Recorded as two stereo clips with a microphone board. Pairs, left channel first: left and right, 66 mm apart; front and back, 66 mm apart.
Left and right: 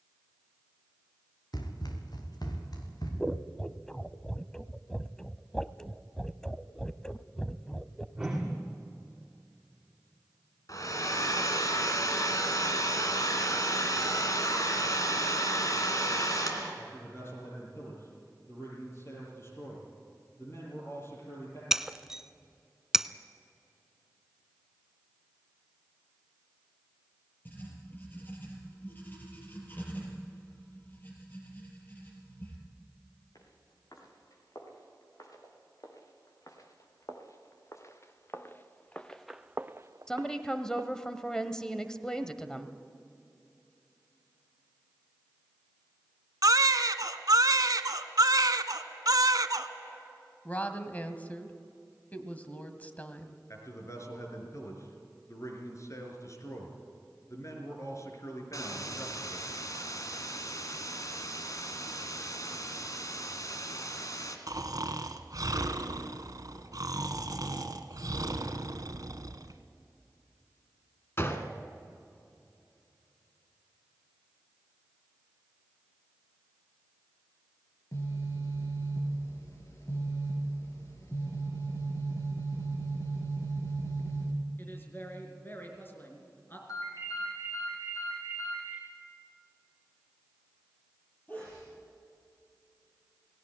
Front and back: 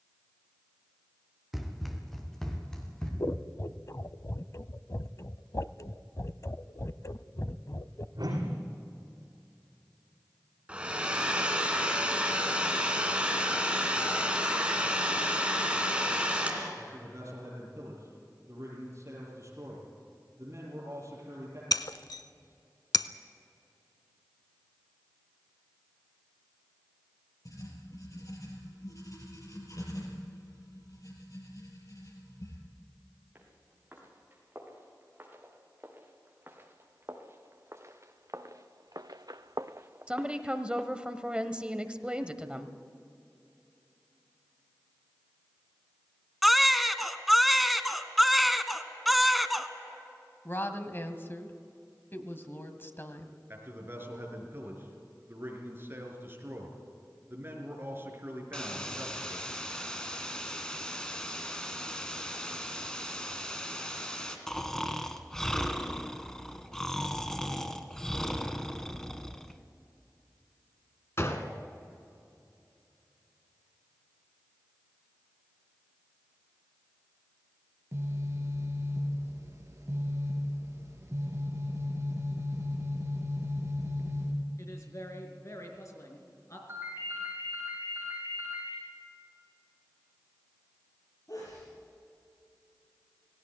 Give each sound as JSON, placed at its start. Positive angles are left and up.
{"t": 1.5, "sound": "running footsteps", "azimuth_deg": 90, "distance_m": 2.5}
{"t": 3.2, "sound": "scissors", "azimuth_deg": 10, "distance_m": 0.6}
{"t": 8.2, "sound": "a whoosh", "azimuth_deg": -175, "distance_m": 5.5}
{"t": 10.7, "sound": "a hair dryer", "azimuth_deg": 110, "distance_m": 2.5}
{"t": 16.8, "sound": "a man speaking", "azimuth_deg": 130, "distance_m": 7.0}
{"t": 21.7, "sound": "breaking glass", "azimuth_deg": -5, "distance_m": 0.6}
{"t": 27.4, "sound": "writing", "azimuth_deg": 30, "distance_m": 4.0}
{"t": 33.4, "sound": "footsteps", "azimuth_deg": 120, "distance_m": 7.0}
{"t": 40.1, "sound": "a woman speaking", "azimuth_deg": 150, "distance_m": 1.2}
{"t": 46.4, "sound": "a baby crying", "azimuth_deg": -90, "distance_m": 0.8}
{"t": 50.5, "sound": "a woman speaking", "azimuth_deg": 35, "distance_m": 1.5}
{"t": 53.5, "sound": "a man speaking", "azimuth_deg": 125, "distance_m": 5.0}
{"t": 58.5, "sound": "a hiss", "azimuth_deg": 75, "distance_m": 2.5}
{"t": 64.5, "sound": "snoring", "azimuth_deg": -85, "distance_m": 1.3}
{"t": 71.2, "sound": "a gunshot", "azimuth_deg": 40, "distance_m": 1.7}
{"t": 77.9, "sound": "a phone buzzing", "azimuth_deg": 130, "distance_m": 4.5}
{"t": 84.6, "sound": "a woman speaking", "azimuth_deg": 35, "distance_m": 3.5}
{"t": 86.7, "sound": "a ringtone", "azimuth_deg": 125, "distance_m": 7.0}
{"t": 91.3, "sound": "a sneeze", "azimuth_deg": 25, "distance_m": 6.5}